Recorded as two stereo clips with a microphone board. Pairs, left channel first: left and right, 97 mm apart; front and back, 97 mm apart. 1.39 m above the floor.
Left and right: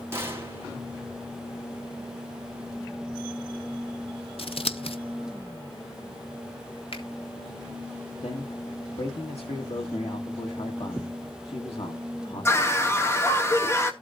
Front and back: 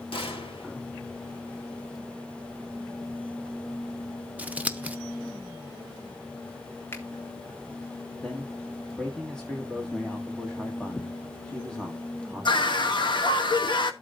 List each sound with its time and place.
0.1 s a gunshot: 25° right, 2.5 m
4.4 s scissors: 105° left, 0.9 m
6.9 s a finger snap: 65° left, 2 m
8.2 s a man speaking: 80° left, 1.8 m
12.4 s a scream: 30° left, 1.1 m